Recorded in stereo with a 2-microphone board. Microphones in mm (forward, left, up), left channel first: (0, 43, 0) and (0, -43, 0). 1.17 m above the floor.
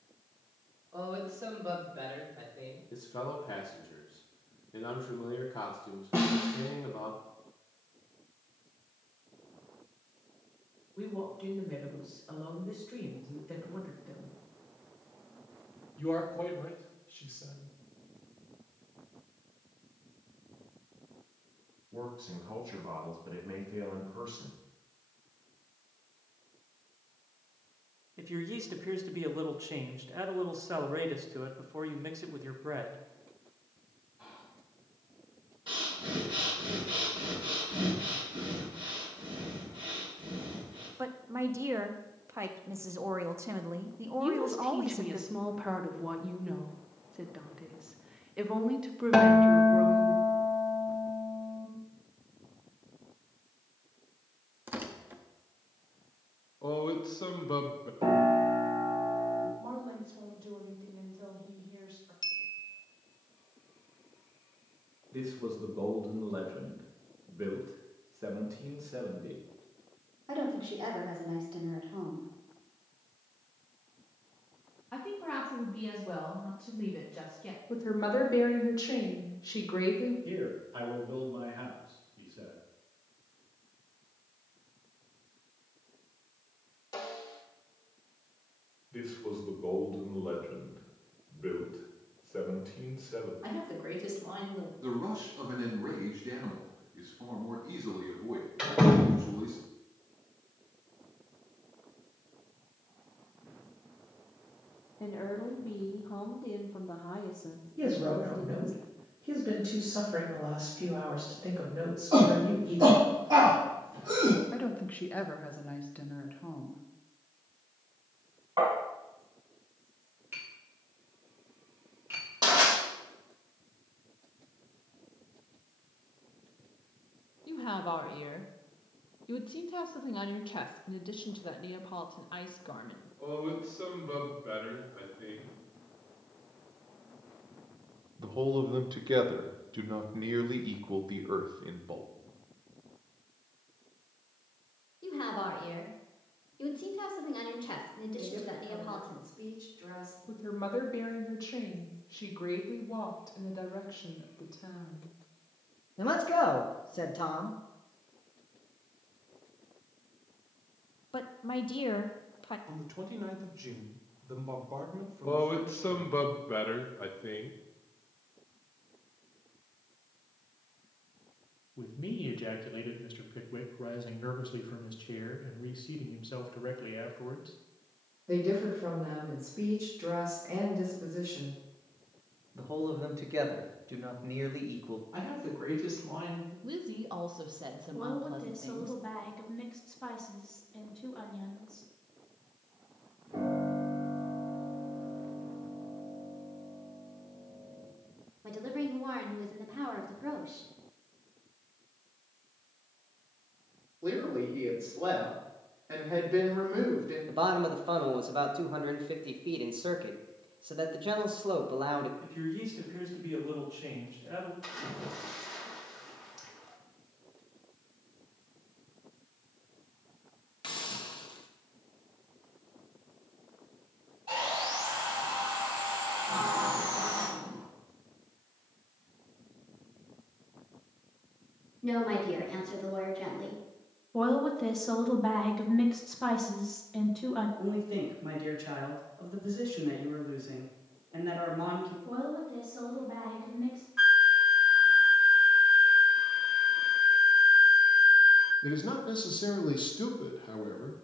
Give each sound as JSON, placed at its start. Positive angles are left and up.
{"t": 0.9, "sound": "a man speaking", "side_deg": -35, "distance_m": 1.8}
{"t": 2.9, "sound": "a man speaking", "side_deg": 50, "distance_m": 0.7}
{"t": 6.1, "sound": "a snare drum", "side_deg": -30, "distance_m": 2.0}
{"t": 11.0, "sound": "a woman speaking", "side_deg": -5, "distance_m": 3.5}
{"t": 16.0, "sound": "a man speaking", "side_deg": 20, "distance_m": 1.6}
{"t": 21.9, "sound": "a man speaking", "side_deg": -65, "distance_m": 2.0}
{"t": 28.2, "sound": "a man speaking", "side_deg": -35, "distance_m": 0.7}
{"t": 34.2, "sound": "whispering", "side_deg": -20, "distance_m": 1.3}
{"t": 35.7, "sound": "breathing", "side_deg": -70, "distance_m": 1.3}
{"t": 41.0, "sound": "a woman speaking", "side_deg": -35, "distance_m": 0.5}
{"t": 44.2, "sound": "a woman speaking", "side_deg": -10, "distance_m": 0.7}
{"t": 49.1, "sound": "a guitar", "side_deg": -5, "distance_m": 0.8}
{"t": 54.7, "sound": "tearing paper", "side_deg": -20, "distance_m": 0.6}
{"t": 56.6, "sound": "a man speaking", "side_deg": 50, "distance_m": 0.8}
{"t": 58.0, "sound": "a piano", "side_deg": -60, "distance_m": 1.4}
{"t": 59.5, "sound": "a woman speaking", "side_deg": -80, "distance_m": 3.5}
{"t": 62.2, "sound": "a clink", "side_deg": 55, "distance_m": 0.5}
{"t": 65.1, "sound": "a man speaking", "side_deg": -35, "distance_m": 1.1}
{"t": 70.3, "sound": "a woman speaking", "side_deg": -85, "distance_m": 3.0}
{"t": 74.9, "sound": "a woman speaking", "side_deg": 10, "distance_m": 1.2}
{"t": 77.7, "sound": "a woman speaking", "side_deg": 45, "distance_m": 1.2}
{"t": 80.2, "sound": "a man speaking", "side_deg": -75, "distance_m": 2.0}
{"t": 86.9, "sound": "a snare drum", "side_deg": 50, "distance_m": 1.3}
{"t": 88.9, "sound": "a man speaking", "side_deg": -5, "distance_m": 3.5}
{"t": 93.4, "sound": "a woman speaking", "side_deg": -40, "distance_m": 3.0}
{"t": 94.8, "sound": "a man speaking", "side_deg": -45, "distance_m": 1.4}
{"t": 98.6, "sound": "a door slam", "side_deg": -10, "distance_m": 3.0}
{"t": 105.0, "sound": "a woman speaking", "side_deg": 40, "distance_m": 0.6}
{"t": 107.8, "sound": "a woman speaking", "side_deg": -40, "distance_m": 1.9}
{"t": 112.1, "sound": "a shout", "side_deg": -70, "distance_m": 2.5}
{"t": 114.5, "sound": "a woman speaking", "side_deg": 20, "distance_m": 0.8}
{"t": 118.6, "sound": "tapping", "side_deg": -75, "distance_m": 4.0}
{"t": 120.3, "sound": "tapping", "side_deg": -30, "distance_m": 2.0}
{"t": 122.4, "sound": "crushing", "side_deg": -55, "distance_m": 3.0}
{"t": 127.5, "sound": "a woman speaking", "side_deg": 70, "distance_m": 0.6}
{"t": 133.2, "sound": "a man speaking", "side_deg": -25, "distance_m": 2.5}
{"t": 138.2, "sound": "a man speaking", "side_deg": -60, "distance_m": 0.6}
{"t": 145.0, "sound": "a woman speaking", "side_deg": 60, "distance_m": 1.1}
{"t": 148.2, "sound": "a woman speaking", "side_deg": -60, "distance_m": 3.0}
{"t": 150.3, "sound": "a woman speaking", "side_deg": 45, "distance_m": 1.3}
{"t": 156.0, "sound": "a man speaking", "side_deg": 60, "distance_m": 0.6}
{"t": 161.1, "sound": "a woman speaking", "side_deg": 75, "distance_m": 0.5}
{"t": 162.7, "sound": "a man speaking", "side_deg": -40, "distance_m": 0.9}
{"t": 165.2, "sound": "a man speaking", "side_deg": 25, "distance_m": 0.7}
{"t": 171.8, "sound": "a man speaking", "side_deg": 60, "distance_m": 0.8}
{"t": 178.3, "sound": "a woman speaking", "side_deg": -35, "distance_m": 1.8}
{"t": 182.6, "sound": "a man speaking", "side_deg": -35, "distance_m": 0.9}
{"t": 185.1, "sound": "a woman speaking", "side_deg": -45, "distance_m": 3.0}
{"t": 186.5, "sound": "a woman speaking", "side_deg": -60, "distance_m": 0.7}
{"t": 187.9, "sound": "a woman speaking", "side_deg": 10, "distance_m": 1.5}
{"t": 193.3, "sound": "a piano", "side_deg": -80, "distance_m": 2.0}
{"t": 198.4, "sound": "a woman speaking", "side_deg": -35, "distance_m": 0.8}
{"t": 204.0, "sound": "a woman speaking", "side_deg": -35, "distance_m": 2.5}
{"t": 207.3, "sound": "a man speaking", "side_deg": -75, "distance_m": 0.8}
{"t": 212.2, "sound": "a man speaking", "side_deg": -40, "distance_m": 3.5}
{"t": 214.6, "sound": "a splash", "side_deg": 0, "distance_m": 2.5}
{"t": 220.6, "sound": "a hiss", "side_deg": 60, "distance_m": 0.7}
{"t": 224.3, "sound": "sawing", "side_deg": -75, "distance_m": 2.5}
{"t": 226.3, "sound": "a sliding door", "side_deg": -20, "distance_m": 0.8}
{"t": 231.8, "sound": "a woman speaking", "side_deg": 5, "distance_m": 3.5}
{"t": 234.1, "sound": "a woman speaking", "side_deg": 5, "distance_m": 0.9}
{"t": 237.6, "sound": "a man speaking", "side_deg": -85, "distance_m": 2.5}
{"t": 242.1, "sound": "a woman speaking", "side_deg": -55, "distance_m": 3.0}
{"t": 244.0, "sound": "a flute", "side_deg": -5, "distance_m": 0.7}
{"t": 248.6, "sound": "a man speaking", "side_deg": 65, "distance_m": 0.9}